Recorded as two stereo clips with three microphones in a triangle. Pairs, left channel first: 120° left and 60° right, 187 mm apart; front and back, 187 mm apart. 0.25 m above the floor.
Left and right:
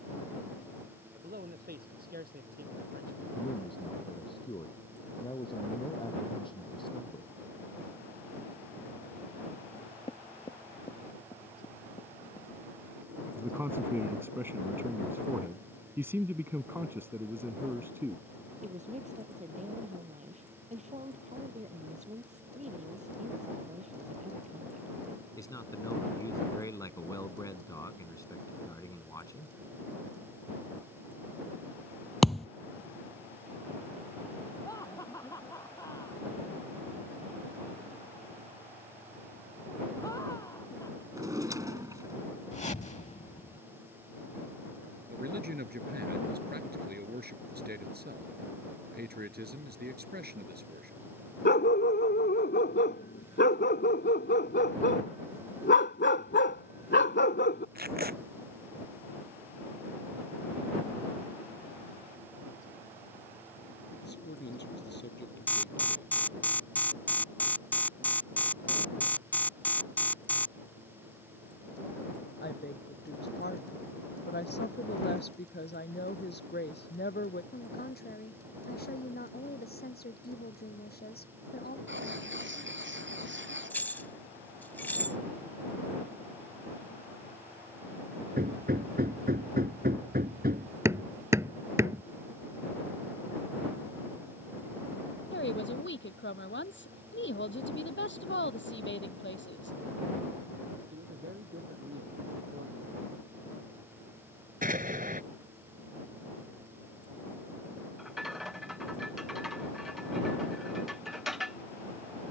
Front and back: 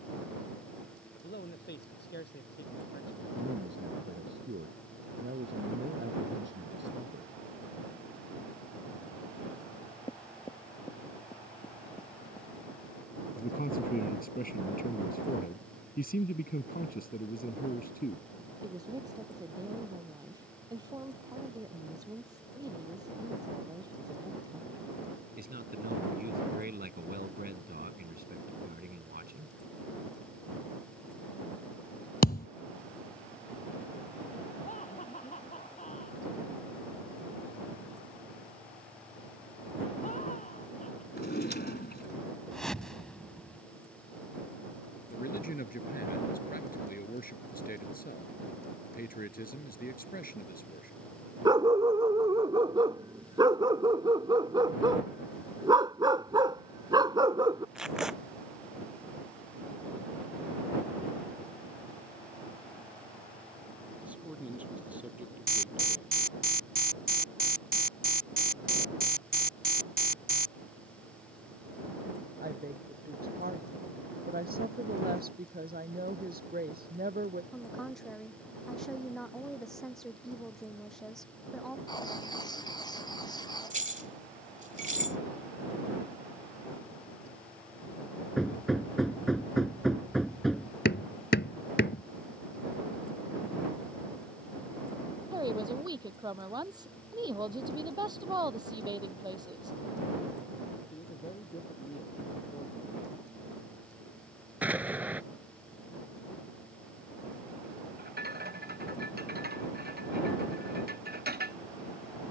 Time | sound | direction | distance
1.1 | a man speaking | 25° right | ?
3.4 | a man speaking | 175° right | ?
9.7 | knocking | 60° left | ?
13.4 | a man speaking | 15° left | ?
18.6 | a woman speaking | 110° right | ?
25.4 | a man speaking | 170° right | ?
32.2 | a thud | 30° left | ?
34.6 | laughter | 45° left | ?
41.1 | a drawer | 10° left | ?
42.5 | a whoosh | 85° left | ?
45.1 | a man speaking | 35° right | ?
51.5 | a dog barking | 115° left | ?
57.8 | tape being pulled | 95° right | ?
64.0 | a man speaking | 95° left | ?
65.5 | an alarm | 160° right | ?
72.4 | a woman speaking | 145° left | ?
77.5 | a woman speaking | 85° left | ?
81.9 | writing | 70° right | ?
83.7 | keys jangling | 165° right | ?
88.4 | hammering | 90° right | ?
90.8 | hammering | 15° left | ?
95.3 | a woman speaking | 110° left | ?
100.9 | a man speaking | 55° right | ?
104.6 | an explosion | 100° right | ?
108.0 | a rattle | 150° right | ?